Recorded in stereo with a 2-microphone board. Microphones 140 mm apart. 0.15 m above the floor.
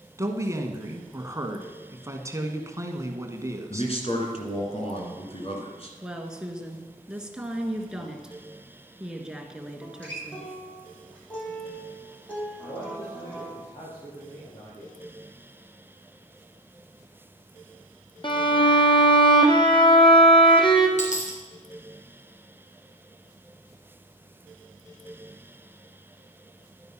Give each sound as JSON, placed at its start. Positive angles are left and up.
{"t": 0.2, "sound": "a man speaking", "side_deg": -20, "distance_m": 1.3}
{"t": 3.7, "sound": "a man speaking", "side_deg": 45, "distance_m": 2.0}
{"t": 6.0, "sound": "a woman speaking", "side_deg": -5, "distance_m": 1.7}
{"t": 9.8, "sound": "a guitar", "side_deg": 10, "distance_m": 4.0}
{"t": 12.6, "sound": "a man speaking", "side_deg": 50, "distance_m": 4.5}
{"t": 18.2, "sound": "a violin", "side_deg": 35, "distance_m": 1.4}
{"t": 21.0, "sound": "a dropped coin", "side_deg": 55, "distance_m": 3.5}